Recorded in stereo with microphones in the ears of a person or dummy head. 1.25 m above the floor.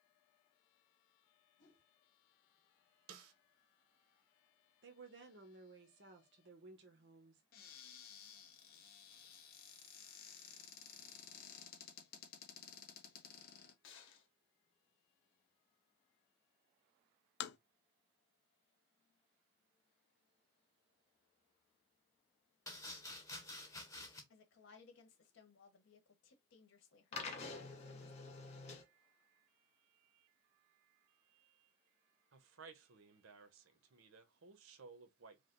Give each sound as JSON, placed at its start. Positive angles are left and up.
{"t": 1.6, "sound": "a whoosh", "side_deg": 80, "distance_m": 2.5}
{"t": 3.1, "sound": "a snare drum", "side_deg": -75, "distance_m": 0.9}
{"t": 4.8, "sound": "a woman speaking", "side_deg": -55, "distance_m": 1.0}
{"t": 7.5, "sound": "a cupboard door", "side_deg": 55, "distance_m": 1.7}
{"t": 13.8, "sound": "a gunshot", "side_deg": 70, "distance_m": 1.4}
{"t": 17.4, "sound": "tapping", "side_deg": 60, "distance_m": 0.5}
{"t": 22.7, "sound": "chopping", "side_deg": 20, "distance_m": 1.1}
{"t": 24.3, "sound": "a woman speaking", "side_deg": 65, "distance_m": 1.3}
{"t": 27.1, "sound": "a drill", "side_deg": 35, "distance_m": 1.5}
{"t": 32.3, "sound": "a man speaking", "side_deg": -65, "distance_m": 1.0}